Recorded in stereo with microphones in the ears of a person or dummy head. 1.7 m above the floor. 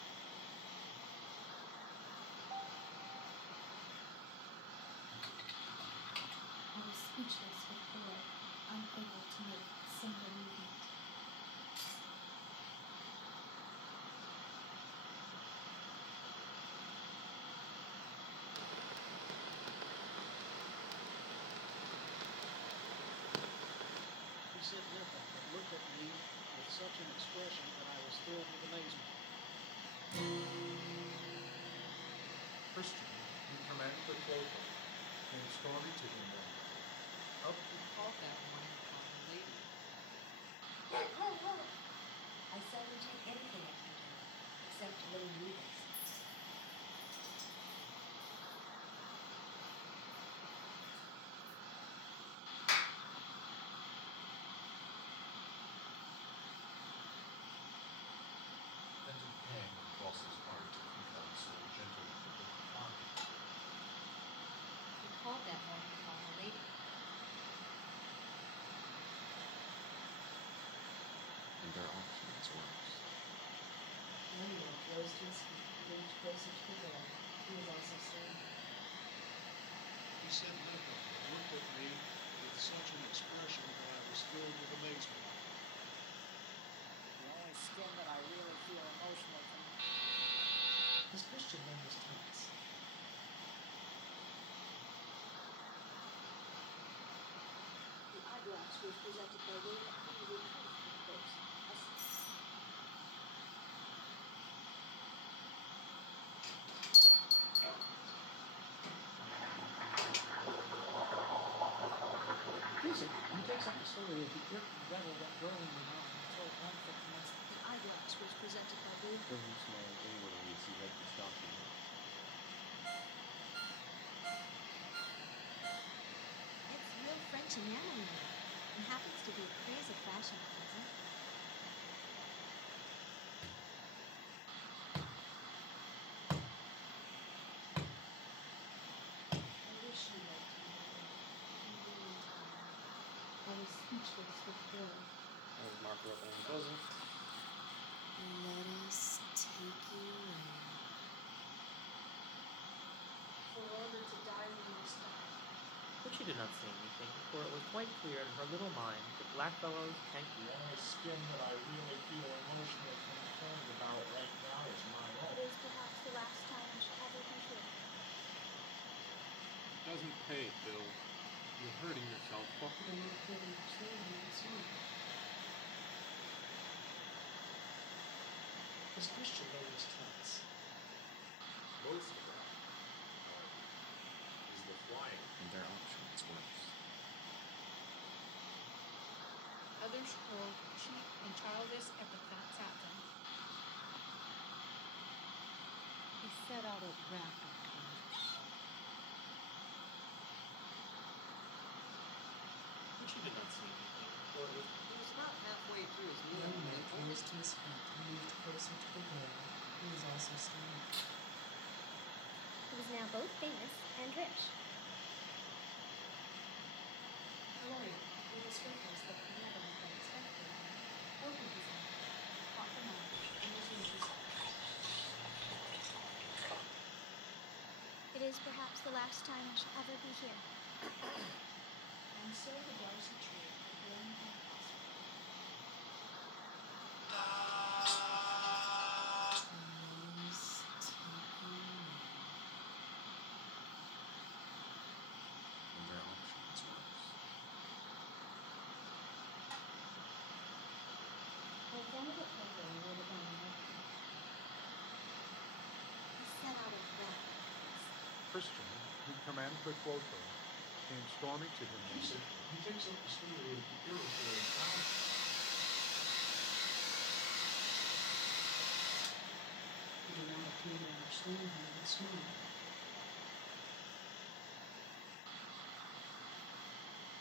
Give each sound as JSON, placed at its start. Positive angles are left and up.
{"t": 2.5, "sound": "a piano", "side_deg": -25, "distance_m": 2.5}
{"t": 5.1, "sound": "typing on a keyboard", "side_deg": 5, "distance_m": 3.5}
{"t": 6.7, "sound": "a woman speaking", "side_deg": 20, "distance_m": 3.0}
{"t": 11.8, "sound": "a dropped coin", "side_deg": 30, "distance_m": 6.5}
{"t": 18.6, "sound": "a pop", "side_deg": -65, "distance_m": 1.1}
{"t": 24.5, "sound": "a man speaking", "side_deg": -25, "distance_m": 1.2}
{"t": 30.1, "sound": "a guitar", "side_deg": -35, "distance_m": 1.3}
{"t": 32.8, "sound": "a man speaking", "side_deg": 80, "distance_m": 2.0}
{"t": 37.7, "sound": "a woman speaking", "side_deg": 85, "distance_m": 1.6}
{"t": 40.9, "sound": "a dog barking", "side_deg": 35, "distance_m": 1.3}
{"t": 42.5, "sound": "a woman speaking", "side_deg": 30, "distance_m": 6.0}
{"t": 45.9, "sound": "a clink", "side_deg": 60, "distance_m": 3.5}
{"t": 52.7, "sound": "a clap", "side_deg": 70, "distance_m": 1.8}
{"t": 59.0, "sound": "a man speaking", "side_deg": 25, "distance_m": 5.0}
{"t": 63.2, "sound": "dishes clattering", "side_deg": 40, "distance_m": 5.5}
{"t": 65.0, "sound": "a woman speaking", "side_deg": 5, "distance_m": 3.0}
{"t": 71.6, "sound": "a man speaking", "side_deg": -25, "distance_m": 0.8}
{"t": 74.3, "sound": "a woman speaking", "side_deg": 15, "distance_m": 3.0}
{"t": 80.2, "sound": "a man speaking", "side_deg": 60, "distance_m": 1.6}
{"t": 87.2, "sound": "a man speaking", "side_deg": -35, "distance_m": 0.8}
{"t": 89.8, "sound": "a buzzer", "side_deg": -15, "distance_m": 2.0}
{"t": 91.1, "sound": "a man speaking", "side_deg": -45, "distance_m": 1.8}
{"t": 98.1, "sound": "a woman speaking", "side_deg": 0, "distance_m": 4.5}
{"t": 102.0, "sound": "a doorbell", "side_deg": 75, "distance_m": 4.0}
{"t": 106.4, "sound": "a bell", "side_deg": 50, "distance_m": 2.5}
{"t": 109.2, "sound": "boiling", "side_deg": -15, "distance_m": 3.5}
{"t": 112.8, "sound": "a man speaking", "side_deg": 15, "distance_m": 1.2}
{"t": 114.7, "sound": "a man speaking", "side_deg": 25, "distance_m": 1.8}
{"t": 117.5, "sound": "a woman speaking", "side_deg": 75, "distance_m": 1.1}
{"t": 119.3, "sound": "a man speaking", "side_deg": 20, "distance_m": 0.5}
{"t": 122.8, "sound": "a ringtone", "side_deg": -20, "distance_m": 1.0}
{"t": 126.7, "sound": "a woman speaking", "side_deg": 75, "distance_m": 0.7}
{"t": 133.4, "sound": "a thud", "side_deg": -20, "distance_m": 3.0}
{"t": 139.7, "sound": "a woman speaking", "side_deg": 10, "distance_m": 3.5}
{"t": 143.5, "sound": "a woman speaking", "side_deg": 55, "distance_m": 1.1}
{"t": 145.6, "sound": "writing", "side_deg": -40, "distance_m": 1.0}
{"t": 148.2, "sound": "a woman speaking", "side_deg": 55, "distance_m": 0.9}
{"t": 153.4, "sound": "a woman speaking", "side_deg": 15, "distance_m": 5.0}
{"t": 156.0, "sound": "a man speaking", "side_deg": -10, "distance_m": 0.8}
{"t": 160.4, "sound": "a man speaking", "side_deg": -35, "distance_m": 2.0}
{"t": 165.3, "sound": "a woman speaking", "side_deg": 15, "distance_m": 0.9}
{"t": 169.7, "sound": "a man speaking", "side_deg": 0, "distance_m": 0.7}
{"t": 172.8, "sound": "a woman speaking", "side_deg": 30, "distance_m": 5.0}
{"t": 179.0, "sound": "a man speaking", "side_deg": 45, "distance_m": 2.0}
{"t": 181.8, "sound": "a man speaking", "side_deg": 75, "distance_m": 1.7}
{"t": 185.4, "sound": "a man speaking", "side_deg": -45, "distance_m": 0.7}
{"t": 189.8, "sound": "a woman speaking", "side_deg": 40, "distance_m": 1.0}
{"t": 196.2, "sound": "a woman speaking", "side_deg": 5, "distance_m": 0.6}
{"t": 198.1, "sound": "a shout", "side_deg": 40, "distance_m": 6.0}
{"t": 203.0, "sound": "a man speaking", "side_deg": 45, "distance_m": 1.8}
{"t": 204.9, "sound": "a man speaking", "side_deg": 75, "distance_m": 1.5}
{"t": 206.3, "sound": "a woman speaking", "side_deg": -50, "distance_m": 1.2}
{"t": 210.9, "sound": "tearing paper", "side_deg": -20, "distance_m": 2.5}
{"t": 212.7, "sound": "a woman speaking", "side_deg": -10, "distance_m": 0.9}
{"t": 217.6, "sound": "a woman speaking", "side_deg": 30, "distance_m": 6.0}
{"t": 223.1, "sound": "chewing", "side_deg": -15, "distance_m": 3.5}
{"t": 228.1, "sound": "a woman speaking", "side_deg": 60, "distance_m": 0.6}
{"t": 230.8, "sound": "throat clearing", "side_deg": -5, "distance_m": 0.6}
{"t": 232.2, "sound": "a woman speaking", "side_deg": 20, "distance_m": 3.0}
{"t": 237.1, "sound": "singing", "side_deg": 35, "distance_m": 1.8}
{"t": 239.5, "sound": "a woman speaking", "side_deg": 85, "distance_m": 1.7}
{"t": 245.7, "sound": "a man speaking", "side_deg": 65, "distance_m": 1.2}
{"t": 249.5, "sound": "dishes clattering", "side_deg": -15, "distance_m": 1.6}
{"t": 251.7, "sound": "a woman speaking", "side_deg": -10, "distance_m": 1.9}
{"t": 256.2, "sound": "a woman speaking", "side_deg": 75, "distance_m": 2.0}
{"t": 258.3, "sound": "a man speaking", "side_deg": 5, "distance_m": 0.6}
{"t": 261.9, "sound": "a man speaking", "side_deg": -10, "distance_m": 4.0}
{"t": 263.8, "sound": "a hair dryer", "side_deg": 60, "distance_m": 2.5}
{"t": 270.1, "sound": "a woman speaking", "side_deg": 35, "distance_m": 5.0}